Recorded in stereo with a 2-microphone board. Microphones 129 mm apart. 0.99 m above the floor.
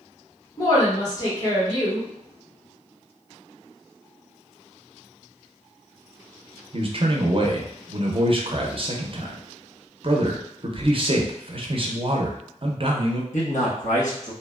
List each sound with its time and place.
0.6 s a woman speaking: 30° left (ahead or behind), 1.3 m
6.7 s a man speaking: 45° right (ahead or behind), 0.5 m
13.3 s a man speaking: 75° left (ahead or behind), 1.1 m